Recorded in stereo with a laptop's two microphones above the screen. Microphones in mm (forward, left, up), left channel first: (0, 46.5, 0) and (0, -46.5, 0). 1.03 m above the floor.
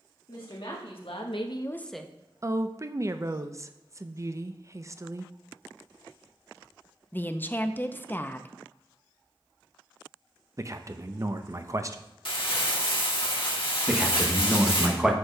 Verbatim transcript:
Mister Matthews, lad, maybe he was sick. Oh, bring me a rose, said Beauty hastily. The enchanted stag. The captain ignored my question. The captain ignored my question.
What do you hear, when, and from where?
0.3 s a woman speaking: 65° left (ahead or behind), 2 m; by 2.1 s 10° right (ahead or behind), 1.0 m
2.4 s a woman speaking: 30° right (ahead or behind), 0.5 m
7.1 s a woman speaking: 20° left (ahead or behind), 0.6 m
10.6 s a man speaking: 35° right (ahead or behind), 0.7 m
12.2 s crumpling: 70° left (ahead or behind), 1.5 m
13.9 s a man speaking: 10° right (ahead or behind), 0.8 m